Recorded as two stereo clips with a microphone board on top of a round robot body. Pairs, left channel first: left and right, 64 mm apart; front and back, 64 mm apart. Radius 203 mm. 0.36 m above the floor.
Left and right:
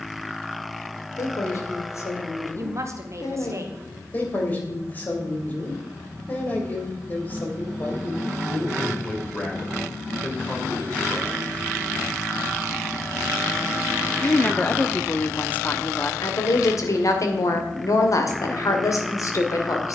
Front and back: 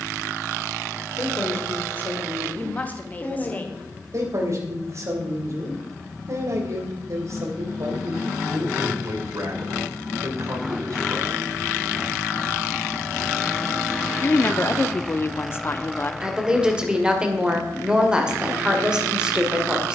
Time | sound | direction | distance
1.2 | a man speaking | 60° left | 2.5 m
2.5 | a woman speaking | 60° right | 1.6 m
4.1 | a man speaking | 150° left | 2.5 m
8.4 | a man speaking | 160° left | 3 m
14.2 | a woman speaking | 40° left | 1.0 m
16.2 | a woman speaking | 105° left | 2.5 m